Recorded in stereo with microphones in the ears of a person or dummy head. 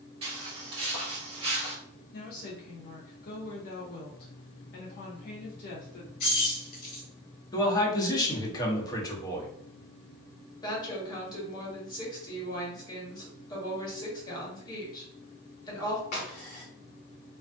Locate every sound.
0.2 s footsteps: 30° right (ahead or behind), 1.5 m; by 1.7 s 15° right (ahead or behind), 1.3 m
2.1 s a woman speaking: 50° left (ahead or behind), 0.7 m
6.2 s keys jangling: 55° left (ahead or behind), 1.4 m
7.5 s a man speaking: 20° left (ahead or behind), 0.8 m
10.6 s a woman speaking: 25° left (ahead or behind), 1.2 m
16.1 s a crack: 35° left (ahead or behind), 1.2 m